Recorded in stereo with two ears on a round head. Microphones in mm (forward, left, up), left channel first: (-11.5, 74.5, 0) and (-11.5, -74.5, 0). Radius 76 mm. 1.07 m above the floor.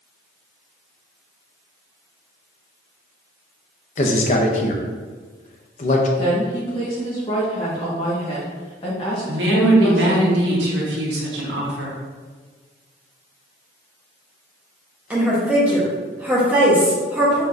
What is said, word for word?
Because he's got it here. The lecture- then he placed his right hand on my head and asked me- Man would be mad indeed to refuse such an offer. And her figure, her face, her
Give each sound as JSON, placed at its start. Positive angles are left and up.
{"t": 4.0, "sound": "a man speaking", "side_deg": 45, "distance_m": 0.8}
{"t": 6.2, "sound": "a woman speaking", "side_deg": 30, "distance_m": 1.4}
{"t": 9.3, "sound": "a woman speaking", "side_deg": -75, "distance_m": 1.4}
{"t": 15.1, "sound": "a woman speaking", "side_deg": -10, "distance_m": 1.2}